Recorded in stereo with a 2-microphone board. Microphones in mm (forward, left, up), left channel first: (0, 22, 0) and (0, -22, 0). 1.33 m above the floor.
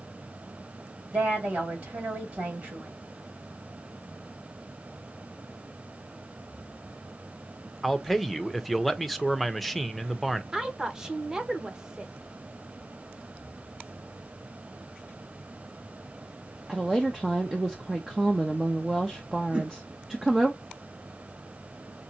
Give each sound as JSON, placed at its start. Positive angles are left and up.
{"t": 1.1, "sound": "a woman speaking", "side_deg": -40, "distance_m": 3.0}
{"t": 7.8, "sound": "a man speaking", "side_deg": 0, "distance_m": 0.7}
{"t": 10.5, "sound": "a woman speaking", "side_deg": -15, "distance_m": 1.1}
{"t": 16.7, "sound": "a woman speaking", "side_deg": -10, "distance_m": 0.8}
{"t": 19.5, "sound": "a whoosh", "side_deg": -30, "distance_m": 2.5}